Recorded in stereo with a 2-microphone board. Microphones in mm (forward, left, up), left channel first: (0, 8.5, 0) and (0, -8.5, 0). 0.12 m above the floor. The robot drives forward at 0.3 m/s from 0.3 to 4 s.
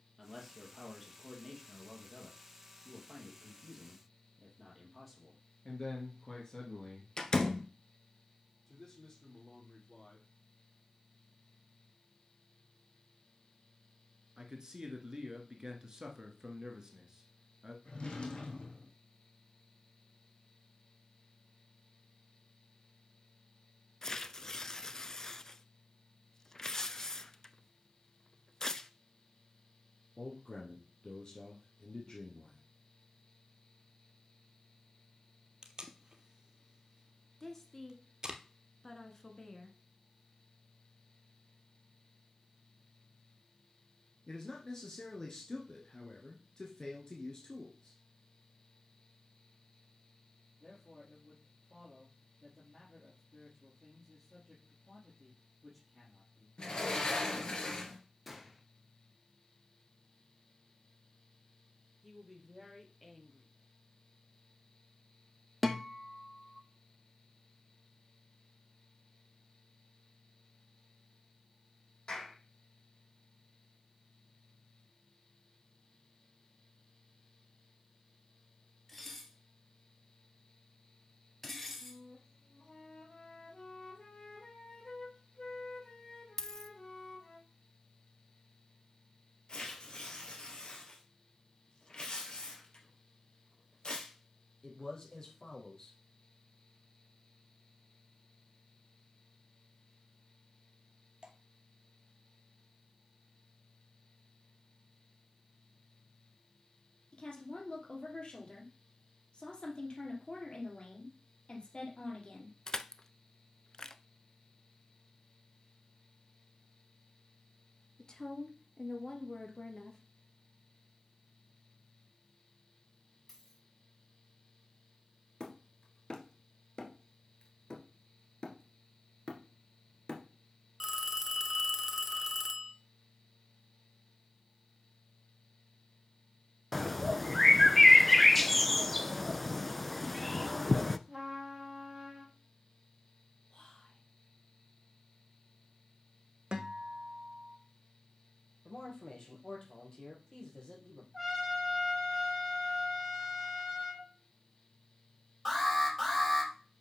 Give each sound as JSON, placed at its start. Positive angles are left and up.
{"t": 0.2, "sound": "a man speaking", "side_deg": 0, "distance_m": 2.0}
{"t": 5.7, "sound": "a man speaking", "side_deg": 40, "distance_m": 2.0}
{"t": 7.2, "sound": "a door slam", "side_deg": 40, "distance_m": 1.4}
{"t": 8.7, "sound": "a man speaking", "side_deg": 25, "distance_m": 4.5}
{"t": 14.4, "sound": "a man speaking", "side_deg": -40, "distance_m": 1.8}
{"t": 17.9, "sound": "a drawer", "side_deg": 80, "distance_m": 1.9}
{"t": 24.0, "sound": "tearing paper", "side_deg": 30, "distance_m": 0.5}
{"t": 30.2, "sound": "a man speaking", "side_deg": 40, "distance_m": 2.0}
{"t": 35.6, "sound": "tape being pulled", "side_deg": -45, "distance_m": 1.1}
{"t": 37.4, "sound": "a woman speaking", "side_deg": 20, "distance_m": 1.5}
{"t": 44.3, "sound": "a man speaking", "side_deg": 35, "distance_m": 1.7}
{"t": 50.6, "sound": "a man speaking", "side_deg": -5, "distance_m": 3.5}
{"t": 56.6, "sound": "a sliding door", "side_deg": 55, "distance_m": 2.5}
{"t": 58.3, "sound": "a gunshot", "side_deg": -5, "distance_m": 1.6}
{"t": 62.0, "sound": "a woman speaking", "side_deg": 0, "distance_m": 2.5}
{"t": 65.6, "sound": "a guitar", "side_deg": -5, "distance_m": 1.0}
{"t": 72.1, "sound": "a clap", "side_deg": 55, "distance_m": 5.0}
{"t": 78.9, "sound": "dishes clattering", "side_deg": 5, "distance_m": 1.8}
{"t": 81.8, "sound": "a flute", "side_deg": 45, "distance_m": 3.0}
{"t": 86.4, "sound": "a dropped coin", "side_deg": 25, "distance_m": 0.6}
{"t": 89.5, "sound": "tearing paper", "side_deg": 55, "distance_m": 3.0}
{"t": 94.6, "sound": "a man speaking", "side_deg": 40, "distance_m": 3.5}
{"t": 101.2, "sound": "dripping", "side_deg": -55, "distance_m": 1.0}
{"t": 107.1, "sound": "a woman speaking", "side_deg": 65, "distance_m": 3.0}
{"t": 112.7, "sound": "crushing", "side_deg": 35, "distance_m": 0.6}
{"t": 118.0, "sound": "a woman speaking", "side_deg": 40, "distance_m": 2.0}
{"t": 123.3, "sound": "a dropped coin", "side_deg": 20, "distance_m": 4.0}
{"t": 125.4, "sound": "hammering", "side_deg": 50, "distance_m": 1.7}
{"t": 130.8, "sound": "a phone ringing", "side_deg": -20, "distance_m": 1.0}
{"t": 136.7, "sound": "a bird", "side_deg": 5, "distance_m": 0.5}
{"t": 141.1, "sound": "a trumpet", "side_deg": -35, "distance_m": 2.0}
{"t": 143.5, "sound": "whispering", "side_deg": 50, "distance_m": 3.0}
{"t": 146.5, "sound": "a guitar", "side_deg": -55, "distance_m": 1.3}
{"t": 148.7, "sound": "a man speaking", "side_deg": 40, "distance_m": 4.0}
{"t": 151.1, "sound": "a trumpet", "side_deg": 0, "distance_m": 4.0}
{"t": 155.4, "sound": "an alarm", "side_deg": 0, "distance_m": 4.5}